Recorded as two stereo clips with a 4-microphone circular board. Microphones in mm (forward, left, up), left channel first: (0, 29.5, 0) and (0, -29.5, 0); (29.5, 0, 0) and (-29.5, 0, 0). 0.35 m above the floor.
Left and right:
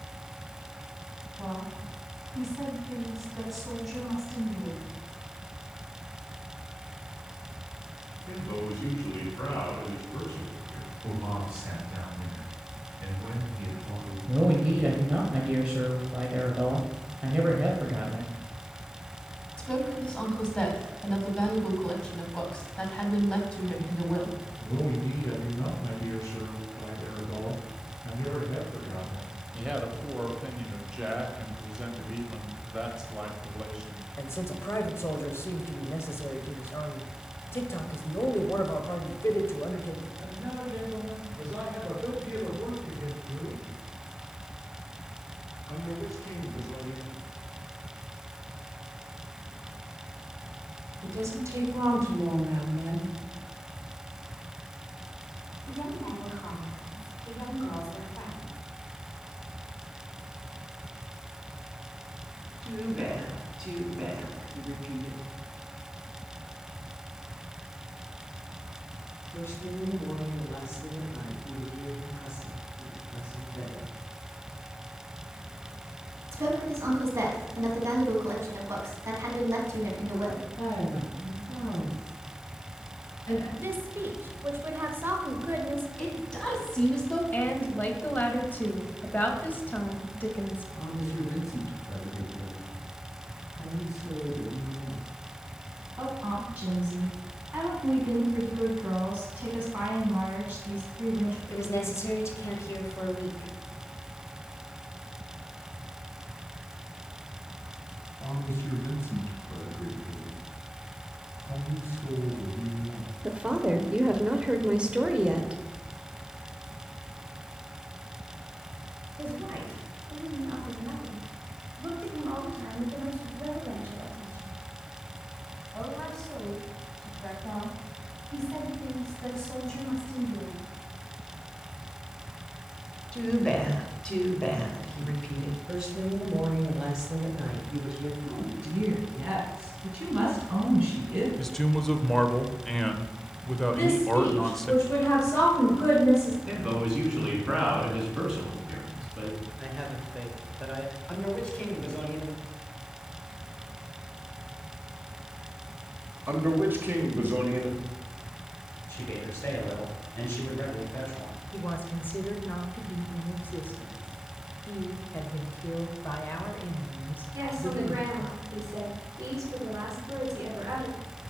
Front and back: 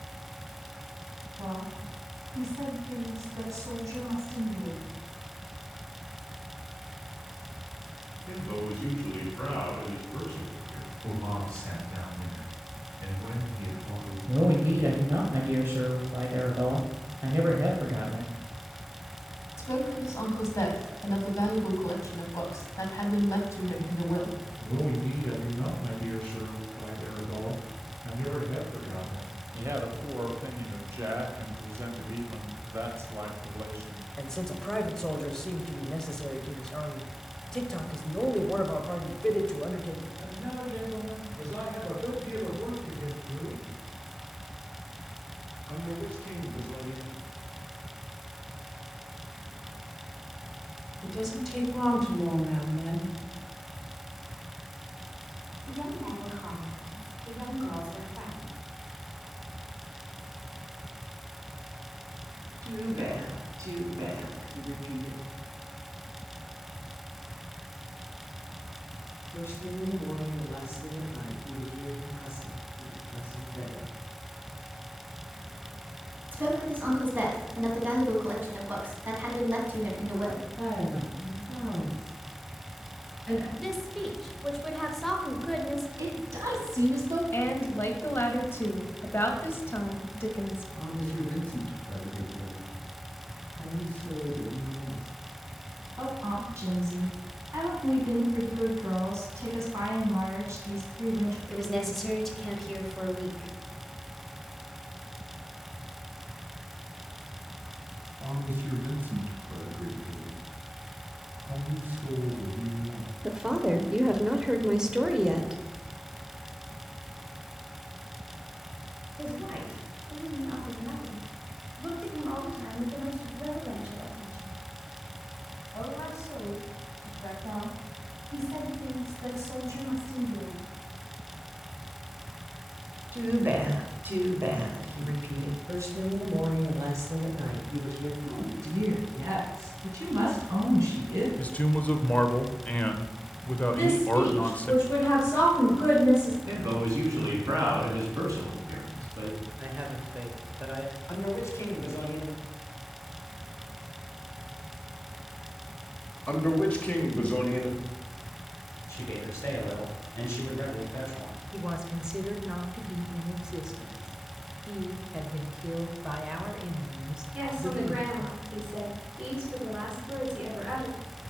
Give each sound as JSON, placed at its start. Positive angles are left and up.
{"t": 1.4, "sound": "a woman speaking", "azimuth_deg": -175, "distance_m": 3.5}
{"t": 8.3, "sound": "a man speaking", "azimuth_deg": 75, "distance_m": 4.5}
{"t": 11.0, "sound": "a man speaking", "azimuth_deg": -145, "distance_m": 4.5}
{"t": 14.3, "sound": "a man speaking", "azimuth_deg": -160, "distance_m": 1.3}
{"t": 19.6, "sound": "a woman speaking", "azimuth_deg": 20, "distance_m": 2.5}
{"t": 24.6, "sound": "a man speaking", "azimuth_deg": 70, "distance_m": 3.0}
{"t": 29.5, "sound": "a man speaking", "azimuth_deg": -165, "distance_m": 1.5}
{"t": 34.2, "sound": "a man speaking", "azimuth_deg": 75, "distance_m": 1.3}
{"t": 40.2, "sound": "a man speaking", "azimuth_deg": -145, "distance_m": 4.5}
{"t": 45.7, "sound": "a man speaking", "azimuth_deg": 65, "distance_m": 4.0}
{"t": 51.0, "sound": "a woman speaking", "azimuth_deg": -95, "distance_m": 2.0}
{"t": 55.7, "sound": "a woman speaking", "azimuth_deg": 115, "distance_m": 3.0}
{"t": 62.6, "sound": "a woman speaking", "azimuth_deg": -165, "distance_m": 3.5}
{"t": 69.3, "sound": "a woman speaking", "azimuth_deg": 45, "distance_m": 3.0}
{"t": 76.3, "sound": "a woman speaking", "azimuth_deg": -125, "distance_m": 2.5}
{"t": 80.6, "sound": "a woman speaking", "azimuth_deg": 90, "distance_m": 4.5}
{"t": 83.6, "sound": "a woman speaking", "azimuth_deg": -90, "distance_m": 1.5}
{"t": 86.0, "sound": "a woman speaking", "azimuth_deg": 170, "distance_m": 2.5}
{"t": 87.3, "sound": "a woman speaking", "azimuth_deg": 40, "distance_m": 1.5}
{"t": 90.8, "sound": "a man speaking", "azimuth_deg": 65, "distance_m": 3.0}
{"t": 96.0, "sound": "a woman speaking", "azimuth_deg": -150, "distance_m": 3.5}
{"t": 101.5, "sound": "a woman speaking", "azimuth_deg": 85, "distance_m": 1.8}
{"t": 108.2, "sound": "a man speaking", "azimuth_deg": 130, "distance_m": 2.0}
{"t": 113.2, "sound": "a woman speaking", "azimuth_deg": -120, "distance_m": 0.8}
{"t": 119.2, "sound": "a woman speaking", "azimuth_deg": -125, "distance_m": 1.6}
{"t": 125.7, "sound": "a woman speaking", "azimuth_deg": 10, "distance_m": 2.0}
{"t": 127.4, "sound": "a woman speaking", "azimuth_deg": 170, "distance_m": 3.0}
{"t": 133.1, "sound": "a woman speaking", "azimuth_deg": 155, "distance_m": 1.6}
{"t": 135.7, "sound": "a woman speaking", "azimuth_deg": -165, "distance_m": 1.6}
{"t": 138.2, "sound": "a woman speaking", "azimuth_deg": -150, "distance_m": 3.5}
{"t": 141.4, "sound": "a man speaking", "azimuth_deg": 15, "distance_m": 0.9}
{"t": 143.7, "sound": "a woman speaking", "azimuth_deg": 50, "distance_m": 5.0}
{"t": 146.5, "sound": "a man speaking", "azimuth_deg": -165, "distance_m": 3.0}
{"t": 149.6, "sound": "a man speaking", "azimuth_deg": -165, "distance_m": 1.5}
{"t": 151.1, "sound": "a man speaking", "azimuth_deg": 25, "distance_m": 2.0}
{"t": 156.3, "sound": "a man speaking", "azimuth_deg": -60, "distance_m": 1.4}
{"t": 158.9, "sound": "a man speaking", "azimuth_deg": 45, "distance_m": 4.5}
{"t": 161.5, "sound": "a woman speaking", "azimuth_deg": 110, "distance_m": 1.0}
{"t": 167.3, "sound": "a woman speaking", "azimuth_deg": -120, "distance_m": 4.0}